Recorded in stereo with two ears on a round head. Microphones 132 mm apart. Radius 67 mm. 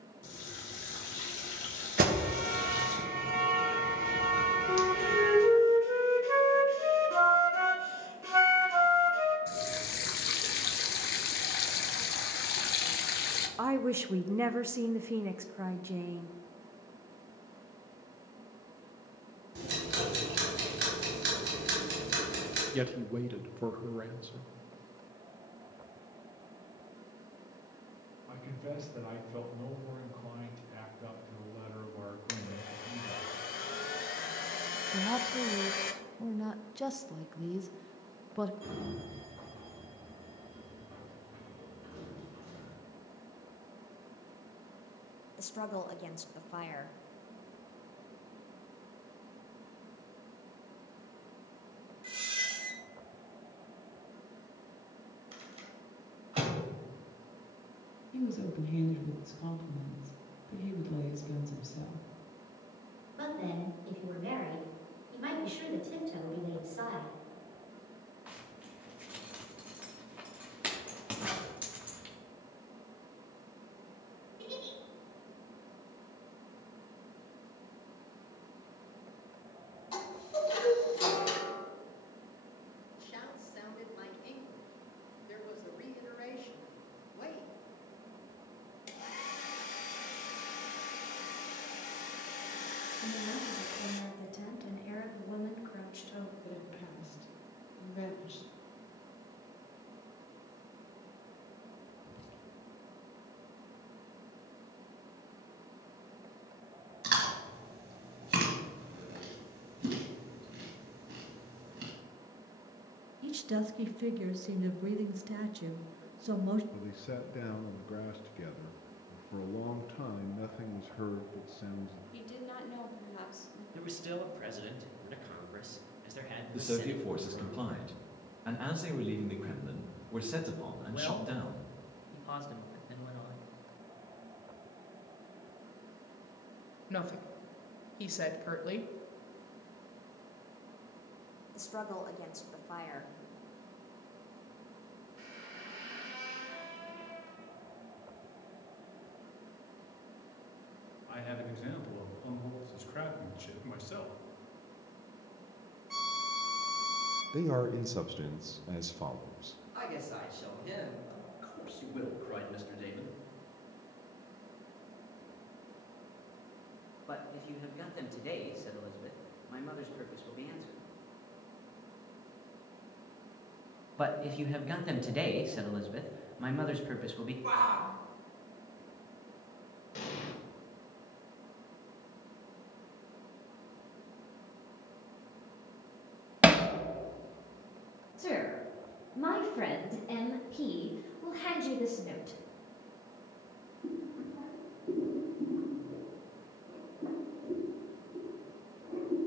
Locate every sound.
0.2 s a running tap: 60° left (ahead or behind), 3 m
2.0 s an alarm: 65° right (ahead or behind), 1.7 m
4.7 s a flute: 20° right (ahead or behind), 1.4 m
9.5 s a running tap: 75° left (ahead or behind), 1.0 m
13.6 s a woman speaking: 15° right (ahead or behind), 0.5 m
19.6 s ticking: 85° right, 4.5 m
22.7 s a man speaking: 10° right (ahead or behind), 0.7 m
28.3 s a man speaking: 30° right (ahead or behind), 1.6 m
32.3 s a blender: 70° left (ahead or behind), 0.9 m
34.9 s a woman speaking: centre (ahead or behind), 0.6 m
38.6 s a sliding door: 45° right (ahead or behind), 4 m
45.4 s a woman speaking: 40° left (ahead or behind), 0.6 m
52.0 s a squeak: 35° right (ahead or behind), 1.0 m
55.3 s a rattle: 40° right (ahead or behind), 3 m
58.1 s a woman speaking: 55° left (ahead or behind), 1.8 m
63.2 s a woman speaking: 80° right, 5 m
68.3 s a zipper: 10° right (ahead or behind), 2.0 m
74.4 s a giggle: 65° right (ahead or behind), 3.5 m
79.9 s a chime: 35° left (ahead or behind), 4 m
82.9 s a woman speaking: 70° left (ahead or behind), 2 m
88.9 s a hair dryer: 55° left (ahead or behind), 1.0 m
93.0 s a woman speaking: 70° left (ahead or behind), 2.5 m
96.4 s a woman speaking: 45° left (ahead or behind), 2 m
102.1 s whispering: 40° left (ahead or behind), 0.7 m
107.0 s chewing: 75° right (ahead or behind), 2.5 m
113.2 s a woman speaking: 80° right, 0.9 m
116.7 s a man speaking: 65° left (ahead or behind), 0.6 m
122.1 s a woman speaking: 35° left (ahead or behind), 1.2 m
123.7 s a man speaking: 60° right (ahead or behind), 1.3 m
126.5 s a man speaking: 10° right (ahead or behind), 1.6 m
130.9 s a man speaking: 80° left, 1.0 m
136.9 s a woman speaking: 70° left (ahead or behind), 1.0 m
141.6 s a woman speaking: 20° left (ahead or behind), 1.1 m
145.2 s a squeak: 80° right, 4.5 m
151.1 s a man speaking: 80° left, 1.9 m
155.9 s a violin: 5° right (ahead or behind), 0.9 m
157.3 s a man speaking: 20° right (ahead or behind), 0.6 m
159.7 s a woman speaking: 65° right (ahead or behind), 2.5 m
161.1 s a man speaking: 80° left, 3 m
167.1 s a man speaking: 20° left (ahead or behind), 2.0 m
174.0 s a man speaking: 10° right (ahead or behind), 1.3 m
177.4 s a shout: 80° right, 2.5 m
179.9 s an explosion: 50° left (ahead or behind), 1.7 m
186.4 s hammering: 10° right (ahead or behind), 0.8 m
188.2 s a woman speaking: 20° left (ahead or behind), 1.5 m
193.8 s boiling: 30° right (ahead or behind), 4.5 m